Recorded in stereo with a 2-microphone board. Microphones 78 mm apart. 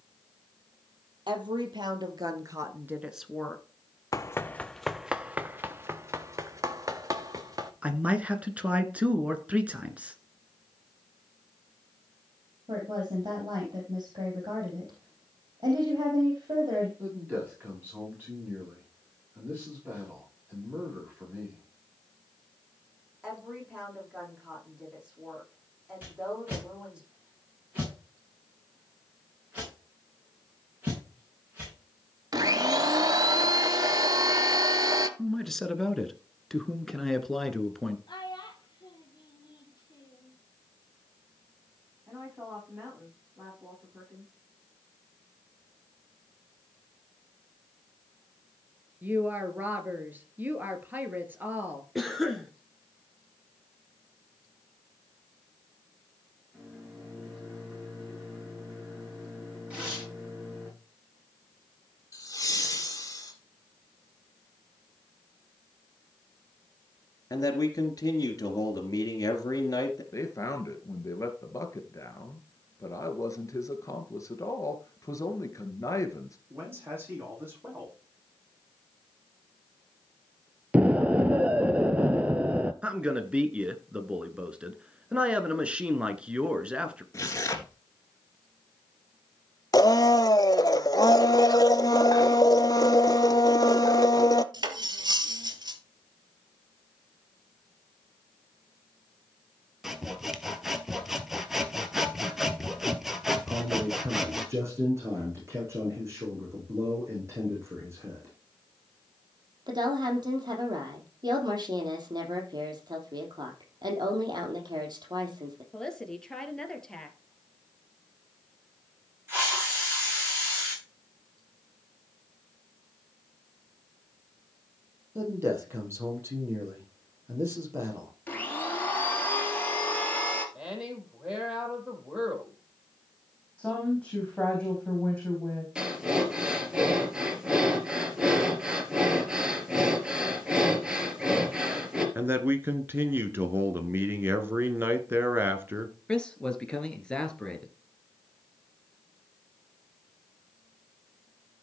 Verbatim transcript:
Every pound of gun cotton did its work. I might have to try two or three times. For it was in that light that Miss Grey regarded it. And did you have any further... Then death comes home too nearly, and this is battle and murder for me. Every pound of gun cotton did its work, and though the ruins... Who might have set about it? To whom can I apply to appoint... I actually need to. And I fell off the mountain, laughed Walter Perkins. You are robbers. You are pirates all. And that we continue to hold a meeting every night. That they found it when they let the bucket down, but I wasn't his accomplice at all. 'Twas only connivance. Whence has he all this wealth? I'm gonna beat you, the bully boasted, and I haven't a machine like yours after. Just in time to catch on his shoulder the blow intended for his head. The Dullhamptons have arrived. The old Marchioness never appears till three o'clock, and only out in the carriage twice since the... Felicity tried another tack. Then death comes home too nearly, and this is battle. Anywhere out of the world. Some too fragile for winter wind. And that we continue to hold a meeting every night thereafter. Chris was becoming exasperated.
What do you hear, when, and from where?
1.3 s a woman speaking: 70° right (ahead or behind), 2.5 m; by 3.6 s 20° left (ahead or behind), 1.2 m
4.1 s running footsteps: 40° left (ahead or behind), 0.6 m; by 7.7 s 50° right (ahead or behind), 1.9 m
7.8 s a man speaking: 15° right (ahead or behind), 1.5 m
12.7 s a woman speaking: 55° right (ahead or behind), 4 m
17.0 s a man speaking: 20° right (ahead or behind), 10 m
23.2 s a woman speaking: 10° right (ahead or behind), 7 m
26.0 s a whoosh: 20° right (ahead or behind), 7 m
32.3 s a blender: 50° right (ahead or behind), 0.8 m
35.2 s a man speaking: 5° left (ahead or behind), 1.2 m
38.1 s a child speaking: 65° left (ahead or behind), 2 m
42.1 s a woman speaking: 20° right (ahead or behind), 10 m
49.0 s a woman speaking: 25° right (ahead or behind), 2.0 m
52.0 s a cough: centre (ahead or behind), 1.8 m
56.5 s a microwave: 20° right (ahead or behind), 7.5 m
59.7 s tearing paper: 15° right (ahead or behind), 7 m
62.1 s laughter: 35° left (ahead or behind), 2.5 m
67.3 s a man speaking: 45° left (ahead or behind), 2 m
70.1 s a man speaking: 40° left (ahead or behind), 1.9 m
76.5 s a man speaking: 25° right (ahead or behind), 6.5 m
80.7 s an explosion: 15° right (ahead or behind), 0.8 m
82.8 s a man speaking: 15° right (ahead or behind), 1.2 m
87.1 s tearing paper: 35° left (ahead or behind), 2 m
89.7 s a blender: 50° left (ahead or behind), 0.5 m
94.5 s cutlery clinking: 60° right (ahead or behind), 1.3 m
99.8 s sawing: 5° right (ahead or behind), 1.3 m
103.5 s a man speaking: 35° right (ahead or behind), 7.5 m
109.7 s a woman speaking: 55° right (ahead or behind), 3 m
115.7 s a woman speaking: 10° left (ahead or behind), 2 m
119.3 s a hiss: 25° right (ahead or behind), 8.5 m
125.2 s a man speaking: 30° right (ahead or behind), 3.5 m
128.3 s a blender: 20° left (ahead or behind), 2.5 m
130.6 s a woman speaking: 10° right (ahead or behind), 4.5 m
133.6 s a woman speaking: 10° left (ahead or behind), 4.5 m
135.8 s breathing: 10° right (ahead or behind), 3 m
142.2 s a man speaking: 25° right (ahead or behind), 1.5 m
146.1 s a man speaking: 10° left (ahead or behind), 1.5 m